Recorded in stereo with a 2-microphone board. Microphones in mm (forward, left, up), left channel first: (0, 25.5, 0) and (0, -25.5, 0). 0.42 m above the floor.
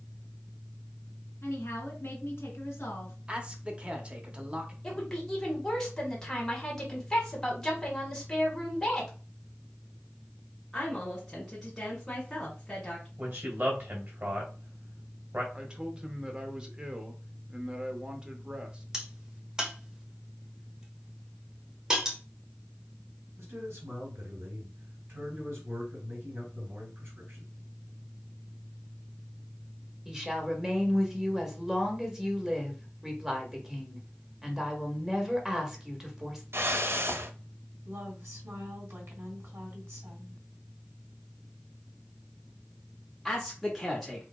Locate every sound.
1.4 s a woman speaking: 60° left (ahead or behind), 2 m
3.3 s a man speaking: 25° right (ahead or behind), 0.9 m
4.8 s a woman speaking: 15° left (ahead or behind), 1.8 m
10.7 s a woman speaking: 5° left (ahead or behind), 1.7 m
13.2 s a man speaking: 45° right (ahead or behind), 2.5 m
15.5 s a man speaking: 20° right (ahead or behind), 0.8 m
18.9 s a crack: 10° right (ahead or behind), 1.1 m
23.4 s a man speaking: 55° right (ahead or behind), 2.5 m
30.1 s a woman speaking: 10° right (ahead or behind), 1.3 m
36.5 s a whoosh: 60° right (ahead or behind), 0.6 m
37.9 s a woman speaking: 65° right (ahead or behind), 2.5 m
43.2 s a man speaking: centre (ahead or behind), 1.2 m